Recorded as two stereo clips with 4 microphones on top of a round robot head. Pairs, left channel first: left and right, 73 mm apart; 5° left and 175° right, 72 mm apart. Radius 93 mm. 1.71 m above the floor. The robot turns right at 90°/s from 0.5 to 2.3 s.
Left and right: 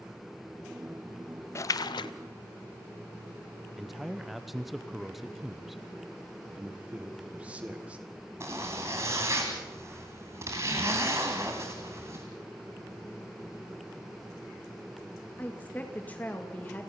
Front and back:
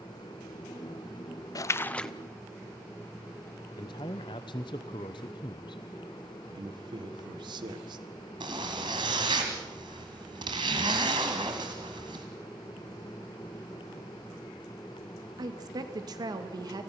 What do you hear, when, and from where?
1.6 s a splash: 40° left, 0.8 m; by 2.1 s 90° left, 0.8 m
3.8 s a man speaking: 5° right, 0.7 m
6.5 s a man speaking: 165° right, 1.9 m
8.4 s a zipper: 150° right, 2.0 m
15.4 s a woman speaking: 160° left, 2.5 m